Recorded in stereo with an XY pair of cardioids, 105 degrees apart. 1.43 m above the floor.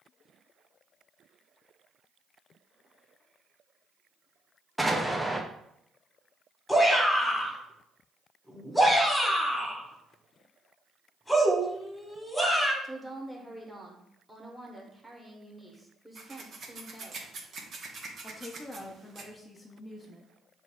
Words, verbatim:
Till dawn they hurried on, on a wanda carrying Eunice, whose strength soon failed. I'll take her out and let her see some amusement.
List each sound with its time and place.
4.8 s an explosion: 5° right, 0.8 m
6.7 s a shout: 15° left, 1.5 m
12.8 s a woman speaking: straight ahead, 1.3 m
16.1 s scissors: 45° right, 1.2 m
18.2 s a woman speaking: 25° left, 0.7 m